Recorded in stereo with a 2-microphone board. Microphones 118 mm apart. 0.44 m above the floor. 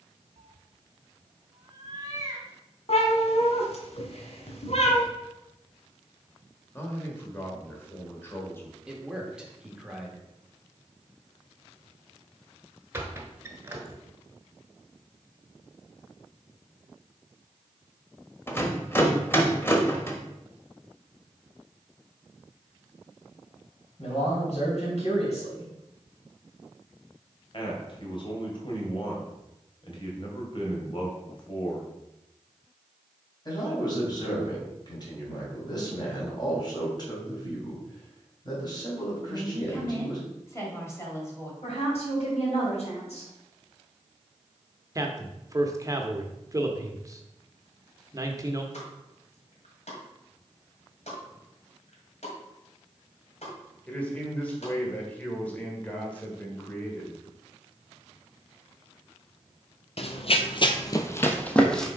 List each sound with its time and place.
0.4 s a cat meowing: 70° right (ahead or behind), 0.5 m; by 2.5 s 25° right (ahead or behind), 1.5 m
2.9 s a cat meowing: 60° left (ahead or behind), 1.2 m
6.7 s a man speaking: 20° left (ahead or behind), 1.6 m
8.9 s a man speaking: 5° right (ahead or behind), 1.2 m
12.9 s a squeak: 20° right (ahead or behind), 1.0 m
18.5 s a rattle: 20° left (ahead or behind), 1.0 m
24.0 s a man speaking: 65° left (ahead or behind), 3 m
27.5 s a man speaking: 45° left (ahead or behind), 1.7 m
33.5 s a man speaking: 35° left (ahead or behind), 2.5 m
39.3 s a woman speaking: 25° left (ahead or behind), 2 m
41.6 s a woman speaking: 65° left (ahead or behind), 3 m
45.0 s a man speaking: 30° right (ahead or behind), 0.8 m
48.7 s a pop: 70° left (ahead or behind), 1.9 m
53.9 s a man speaking: 10° left (ahead or behind), 1.5 m
60.0 s running footsteps: 55° left (ahead or behind), 0.7 m; by 61.9 s 5° left (ahead or behind), 0.9 m